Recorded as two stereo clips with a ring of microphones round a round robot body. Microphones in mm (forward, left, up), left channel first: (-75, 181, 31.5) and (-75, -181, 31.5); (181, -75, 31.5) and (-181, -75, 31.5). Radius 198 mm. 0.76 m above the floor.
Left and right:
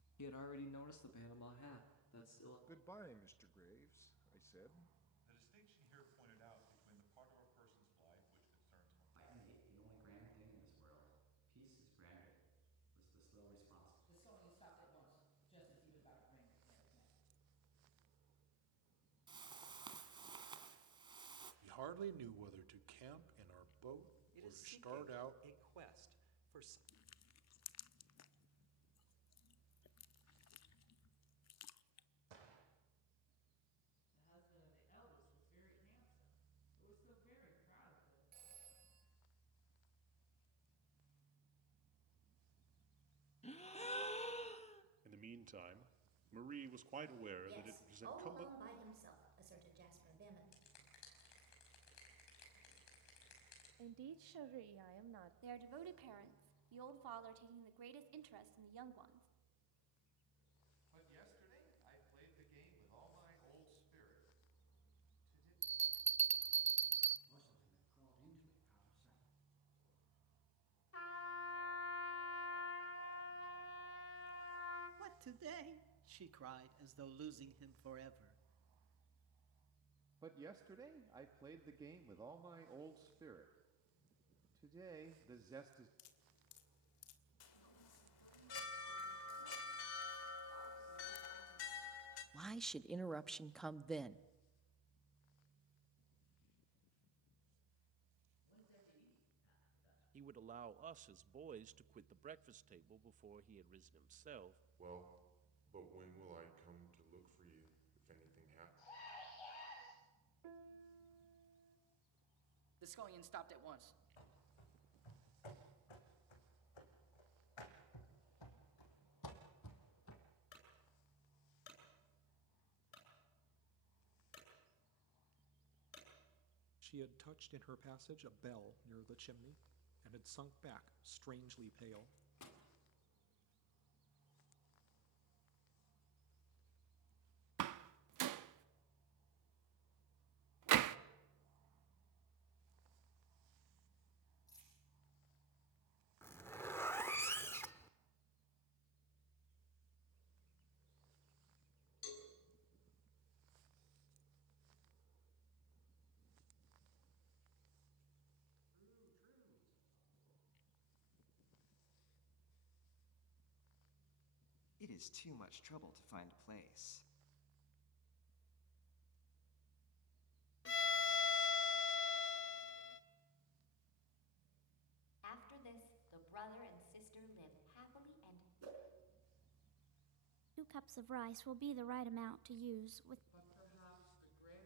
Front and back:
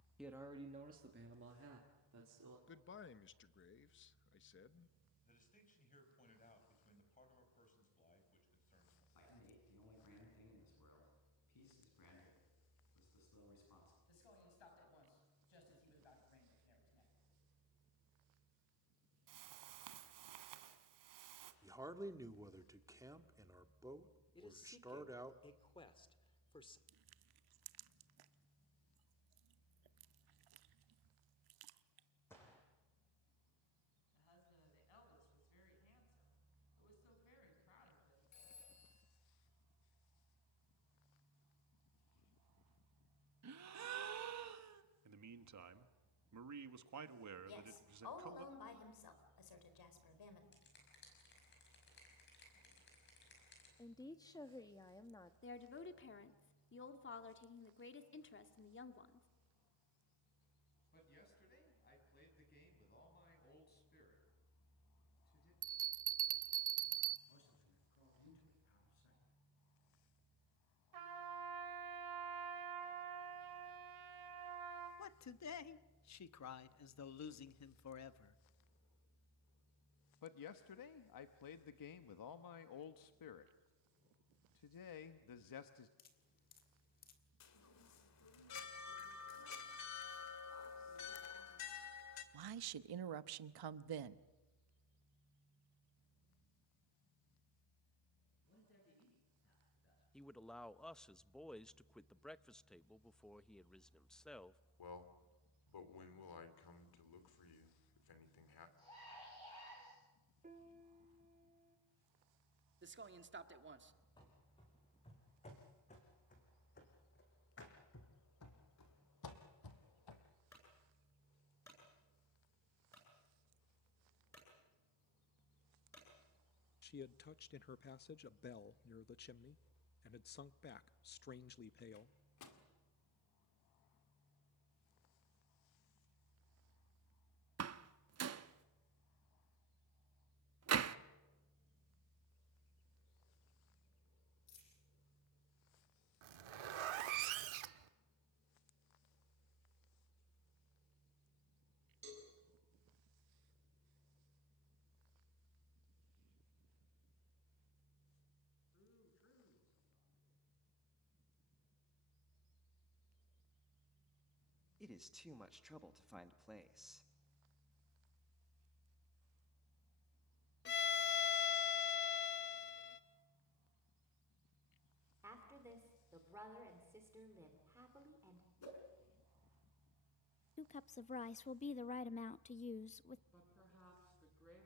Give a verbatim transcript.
He had already noticed the Panama hat. That's still... Goodbye, Mister Graves, I said. The distinction here pointed out between the part of a person's life which concerns one. I hate the only grand thing in this world. Peace is granted. Was this no response? The sculling stopped at once, just as he was about to bring it. We hardly knew whether to camp in our boat it or to start out a quest for some. The husband of the eldest was very handsome. I was so very proud of him. In the meantime, Marie was quite aware yes, that it was incumbent... all alone by himself, asserted Jasper vehemently. Indeed, Cherie, I am not. They are devoted parents, the old father taking the greatest interest in the young ones. But yesterday, I played the game with all my old spirit. Must have crawled into me out of sight. What today? She cried, as though losing him forever. But yesterday, I played the game with all my old spirit. Today, the zest is... Why should interruption come then? He would allow us as boys to quit the breakfast table before he had risen himself. Well, but when will I come to look for you, if anything happens? The scullion stopped at once. She had touched in her passage a bell near the chimney, and had sunk back, strangely pale. It is too much trouble to find a place. After this, the brother and sister lived happily and... Two cups of rice will be the right amount to use with...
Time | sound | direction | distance
0.2 | a man speaking | 90° left | 1.2 m
2.7 | a man speaking | 15° left | 0.8 m
5.2 | a man speaking | 70° right | 5.5 m
9.2 | a man speaking | 30° right | 9 m
14.1 | a man speaking | 15° left | 5.5 m
19.3 | a whoosh | 170° right | 2 m
21.6 | a man speaking | 100° right | 1.7 m
24.4 | a man speaking | 75° right | 2 m
26.9 | crushing | 140° left | 0.5 m
32.3 | a gunshot | 85° right | 7 m
34.1 | a woman speaking | 20° left | 7.5 m
38.3 | a phone ringing | 45° right | 8.5 m
43.4 | a gasp | 155° left | 1.3 m
45.0 | a man speaking | 155° right | 1.5 m
47.5 | a woman speaking | 25° right | 4 m
50.5 | a finger snap | 65° left | 6 m
53.8 | a woman speaking | 80° right | 1.1 m
55.4 | a woman speaking | 55° right | 1.8 m
60.9 | a man speaking | 65° right | 6.5 m
65.6 | a bell | 160° right | 0.9 m
67.3 | a man speaking | straight ahead | 9.5 m
70.9 | a trumpet | 140° left | 3 m
75.0 | a man speaking | 40° right | 1.0 m
80.2 | a man speaking | 10° right | 1.1 m
86.0 | dripping | 70° left | 1.6 m
87.4 | a chime | 55° left | 1.8 m
92.3 | a woman speaking | straight behind | 0.9 m
98.4 | a man speaking | 65° left | 9.5 m
100.1 | a man speaking | 85° right | 0.6 m
104.8 | a man speaking | 20° right | 2.5 m
108.8 | a scream | 80° left | 6 m
110.4 | a piano | 110° right | 2.0 m
112.8 | a man speaking | 120° right | 1.8 m
114.2 | running footsteps | 80° left | 5 m
120.5 | a clunk | 85° left | 9 m
126.8 | a man speaking | 55° right | 0.6 m
131.9 | a microwave | 45° left | 2 m
137.6 | a door slam | 130° right | 0.9 m
144.5 | a dropped coin | 10° left | 9 m
146.2 | a zipper | 175° left | 1.0 m
152.0 | a cowbell | 105° left | 5.5 m
158.7 | a man speaking | 55° right | 7.5 m
164.8 | a man speaking | 90° left | 1.0 m
170.7 | a violin | 50° left | 1.0 m
175.2 | a woman speaking | 95° left | 2.5 m
178.6 | a whoosh | 40° right | 5 m
180.6 | a woman speaking | 65° right | 0.5 m
183.3 | a woman speaking | 85° left | 7.5 m